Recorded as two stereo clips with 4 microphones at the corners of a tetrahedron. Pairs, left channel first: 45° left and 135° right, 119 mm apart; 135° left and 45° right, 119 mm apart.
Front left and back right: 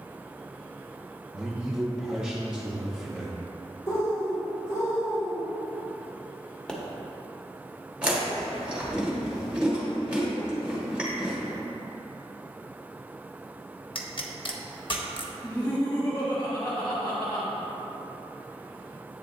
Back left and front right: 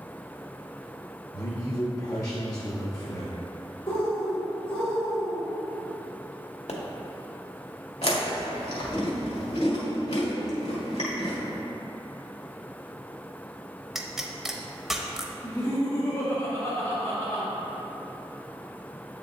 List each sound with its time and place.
1.3 s a man speaking: 145° left, 0.7 m
3.9 s a bird: 105° left, 1.7 m
6.7 s a pop: 130° left, 1.0 m
8.0 s chewing: 145° left, 1.7 m
13.9 s a pop: 40° left, 0.5 m
15.4 s laughter: 80° left, 1.1 m